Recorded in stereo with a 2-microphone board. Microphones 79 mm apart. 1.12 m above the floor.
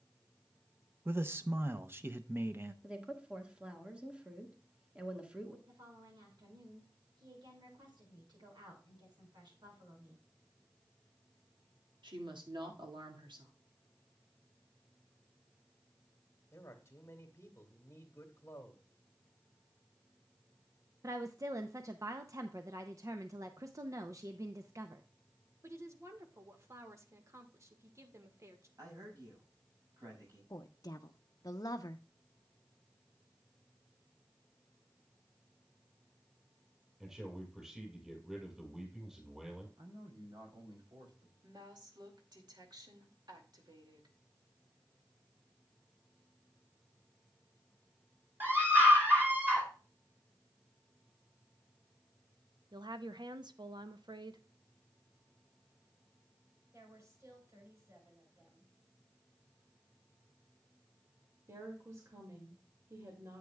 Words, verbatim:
With a smile, she had made answer. They put forth flowers and fruit, and when the fruit was... The following afternoon, he again requested me to go out and get some fresh buffalo meat. She must not alarm herself. There are too many people who need good clothes. But I was still in such a vile temper that I determined to let Crystal know she had been discovered. But it is wonderful what flowers can accomplish if you give them a fair chance. I heard you, cried the king. Poor devil, the lover. And shall we proceed to get rid of the weepings and wailing? I know you not only forced it. Mass look detection activated. You'll have your hands full, I'm afraid. There were still thirty-seven of them. Derek was coming. He had not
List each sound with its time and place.
1.1 s a man speaking: 30° right (ahead or behind), 0.7 m
2.8 s a woman speaking: 15° right (ahead or behind), 1.8 m
5.7 s a woman speaking: 75° right (ahead or behind), 5 m
12.0 s a woman speaking: 85° right, 2 m
16.5 s a man speaking: 35° left (ahead or behind), 2.0 m
21.0 s a woman speaking: 45° right (ahead or behind), 0.6 m
25.6 s a woman speaking: 40° right (ahead or behind), 1.5 m
28.8 s a man speaking: 55° right (ahead or behind), 6.5 m
30.5 s a woman speaking: 50° left (ahead or behind), 0.6 m
37.0 s a man speaking: 10° right (ahead or behind), 5 m
39.8 s a man speaking: 80° right, 3 m
41.4 s a woman speaking: 65° right (ahead or behind), 2.5 m
48.4 s a scream: 30° right (ahead or behind), 3 m
52.7 s a woman speaking: 70° right (ahead or behind), 0.8 m
56.7 s a woman speaking: 45° right (ahead or behind), 5.5 m
61.5 s a woman speaking: 40° right (ahead or behind), 2.5 m